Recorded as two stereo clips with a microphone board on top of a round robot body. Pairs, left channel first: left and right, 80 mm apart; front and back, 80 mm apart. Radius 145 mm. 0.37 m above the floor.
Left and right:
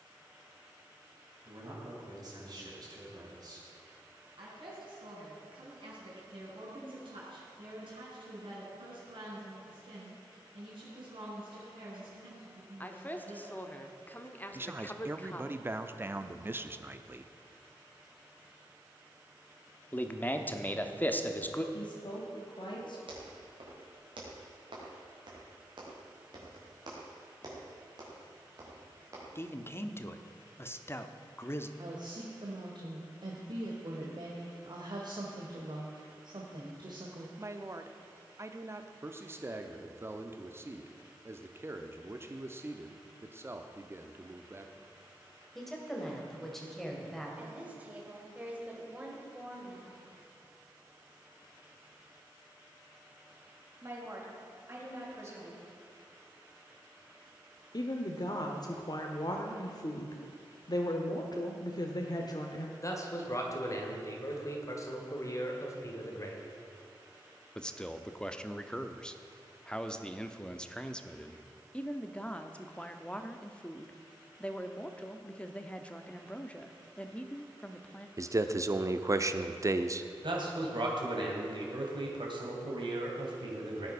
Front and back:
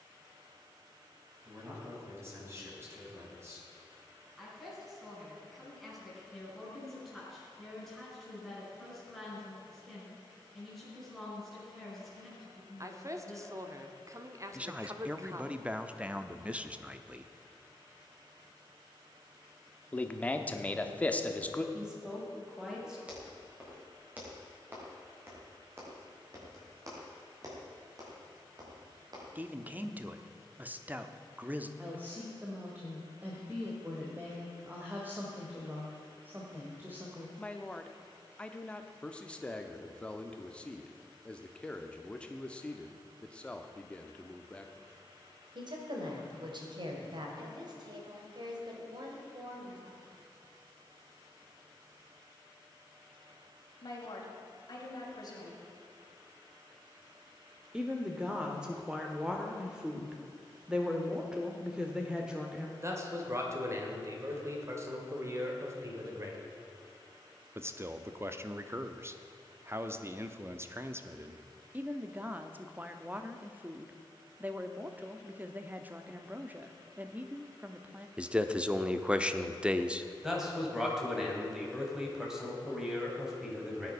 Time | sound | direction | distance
1.4 | a man speaking | 125° right | 4.5 m
4.4 | a woman speaking | 90° right | 4.5 m
6.3 | a woman speaking | 90° right | 5 m
12.8 | a woman speaking | 150° left | 1.3 m
14.5 | a man speaking | 120° right | 0.9 m
19.9 | a man speaking | 50° left | 1.2 m
21.7 | a woman speaking | 95° left | 4 m
23.1 | footsteps | 105° right | 4.5 m
29.4 | a man speaking | 125° left | 1.0 m
31.8 | a woman speaking | 115° right | 1.9 m
37.4 | a woman speaking | 70° right | 1.0 m
39.0 | a man speaking | 65° right | 1.0 m
45.5 | a woman speaking | 175° left | 2.5 m
47.4 | a woman speaking | 160° right | 2.5 m
53.8 | a woman speaking | 35° right | 3.5 m
57.7 | a woman speaking | 100° left | 1.2 m
62.8 | a man speaking | 130° left | 2.5 m
67.5 | a man speaking | 160° left | 0.9 m
71.7 | a woman speaking | 145° left | 1.1 m
78.2 | a man speaking | 110° right | 1.0 m
80.2 | a man speaking | 95° right | 3 m